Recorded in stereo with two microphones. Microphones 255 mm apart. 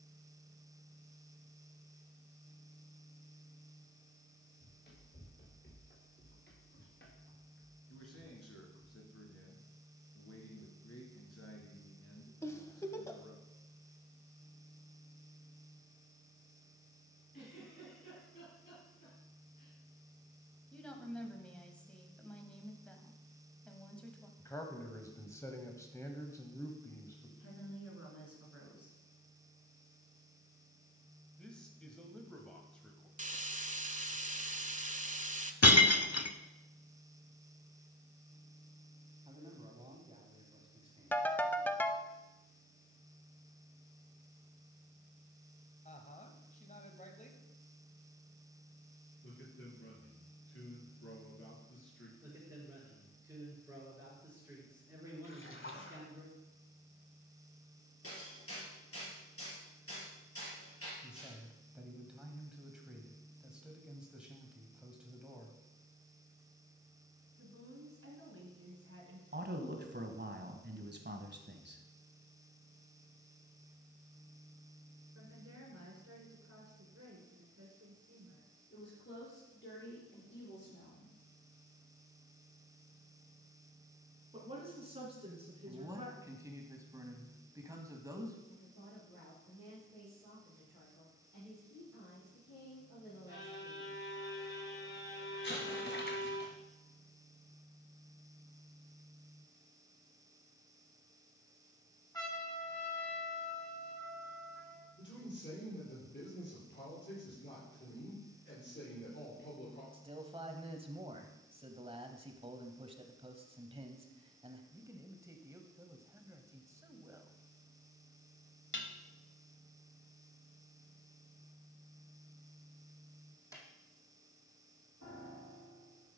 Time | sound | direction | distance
4.6 | running footsteps | 40° left (ahead or behind) | 5.5 m
7.9 | a man speaking | 65° left (ahead or behind) | 2.5 m
12.4 | a giggle | 10° left (ahead or behind) | 0.7 m
17.3 | a giggle | 35° left (ahead or behind) | 5.5 m
20.7 | a woman speaking | 5° left (ahead or behind) | 1.3 m
24.4 | a man speaking | 10° left (ahead or behind) | 1.2 m
27.4 | a woman speaking | 65° left (ahead or behind) | 2.5 m
31.4 | a man speaking | 5° left (ahead or behind) | 1.2 m
33.2 | frying | 30° right (ahead or behind) | 0.6 m
35.6 | breaking glass | 70° left (ahead or behind) | 0.6 m
39.2 | a man speaking | 20° right (ahead or behind) | 1.9 m
41.1 | a ringtone | 5° left (ahead or behind) | 0.5 m
45.9 | a woman speaking | 30° left (ahead or behind) | 1.1 m
49.2 | a man speaking | 55° left (ahead or behind) | 3.5 m
52.2 | a man speaking | 10° right (ahead or behind) | 4.5 m
55.2 | a splash | 55° left (ahead or behind) | 1.0 m
58.0 | hammering | 65° left (ahead or behind) | 3.5 m
61.0 | a man speaking | 5° right (ahead or behind) | 1.3 m
67.4 | a woman speaking | 60° right (ahead or behind) | 2.5 m
69.3 | a man speaking | 45° right (ahead or behind) | 1.3 m
75.2 | a woman speaking | 70° right (ahead or behind) | 2.5 m
78.7 | a woman speaking | 45° left (ahead or behind) | 4 m
84.3 | a woman speaking | 25° right (ahead or behind) | 3 m
85.7 | a man speaking | 15° right (ahead or behind) | 1.5 m
88.5 | a woman speaking | 70° left (ahead or behind) | 5.5 m
93.3 | a violin | 40° left (ahead or behind) | 5.5 m
95.4 | an explosion | 45° left (ahead or behind) | 1.8 m
102.1 | a trumpet | 15° left (ahead or behind) | 2.5 m
105.0 | a man speaking | 45° left (ahead or behind) | 5.5 m
109.9 | a man speaking | 20° right (ahead or behind) | 1.0 m
114.7 | a man speaking | 10° right (ahead or behind) | 0.9 m
118.7 | dishes clattering | 45° left (ahead or behind) | 0.9 m
123.5 | a snare drum | 15° left (ahead or behind) | 1.9 m
125.0 | a piano | 85° left | 6 m